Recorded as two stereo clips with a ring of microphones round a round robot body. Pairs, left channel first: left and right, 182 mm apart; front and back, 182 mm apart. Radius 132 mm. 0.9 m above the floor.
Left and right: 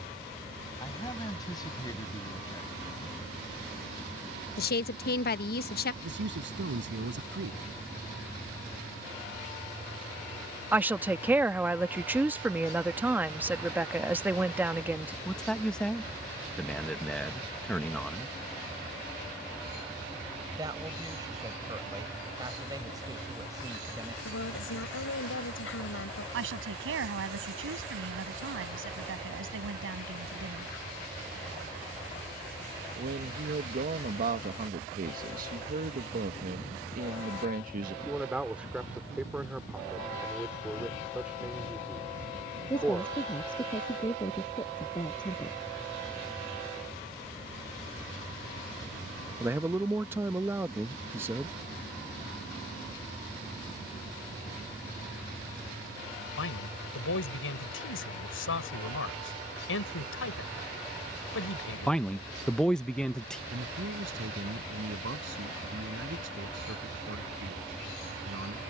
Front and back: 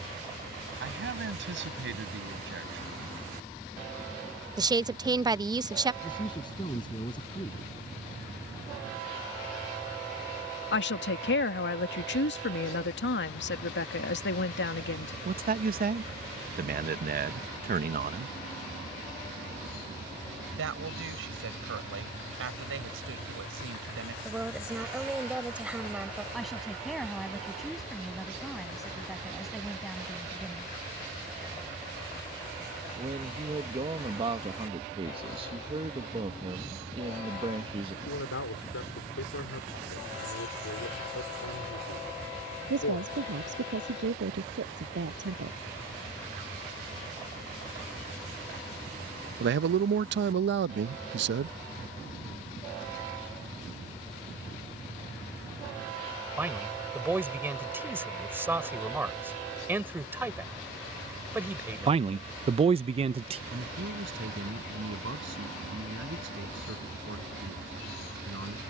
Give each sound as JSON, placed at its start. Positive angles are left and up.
{"t": 0.8, "sound": "a man speaking", "azimuth_deg": 165}
{"t": 4.6, "sound": "a woman speaking", "azimuth_deg": 115}
{"t": 6.0, "sound": "a man speaking", "azimuth_deg": -75}
{"t": 10.7, "sound": "a woman speaking", "azimuth_deg": -10}
{"t": 15.2, "sound": "a man speaking", "azimuth_deg": 175}
{"t": 20.5, "sound": "a woman speaking", "azimuth_deg": -165}
{"t": 24.2, "sound": "a woman speaking", "azimuth_deg": 95}
{"t": 26.3, "sound": "a woman speaking", "azimuth_deg": -90}
{"t": 33.0, "sound": "a man speaking", "azimuth_deg": -120}
{"t": 38.0, "sound": "a man speaking", "azimuth_deg": -5}
{"t": 42.7, "sound": "a woman speaking", "azimuth_deg": 165}
{"t": 49.4, "sound": "a man speaking", "azimuth_deg": -170}
{"t": 56.4, "sound": "a man speaking", "azimuth_deg": 100}
{"t": 61.9, "sound": "a man speaking", "azimuth_deg": 170}
{"t": 63.5, "sound": "a man speaking", "azimuth_deg": -135}